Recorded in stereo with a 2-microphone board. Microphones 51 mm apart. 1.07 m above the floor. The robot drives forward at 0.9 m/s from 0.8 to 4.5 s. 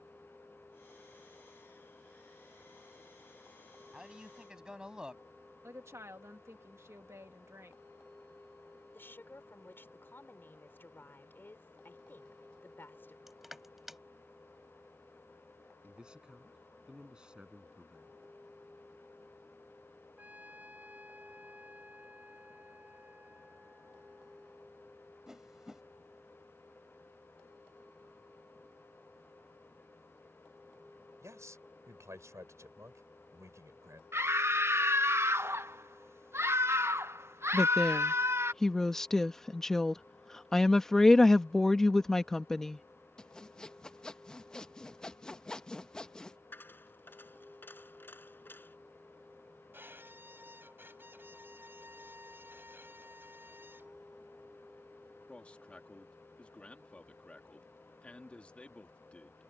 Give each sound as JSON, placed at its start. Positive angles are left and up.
{"t": 3.9, "sound": "a man speaking", "side_deg": -15}
{"t": 5.6, "sound": "a woman speaking", "side_deg": -70}
{"t": 8.9, "sound": "a woman speaking", "side_deg": 45}
{"t": 13.3, "sound": "crushing", "side_deg": -5}
{"t": 15.8, "sound": "a man speaking", "side_deg": -15}
{"t": 20.2, "sound": "a trumpet", "side_deg": -35}
{"t": 25.3, "sound": "a whoosh", "side_deg": -10}
{"t": 31.2, "sound": "a man speaking", "side_deg": -80}
{"t": 34.1, "sound": "a scream", "side_deg": -60}
{"t": 37.5, "sound": "a woman speaking", "side_deg": 10}
{"t": 43.2, "sound": "sawing", "side_deg": 15}
{"t": 46.5, "sound": "a dropped coin", "side_deg": 45}
{"t": 49.7, "sound": "a violin", "side_deg": -50}
{"t": 55.3, "sound": "a man speaking", "side_deg": 25}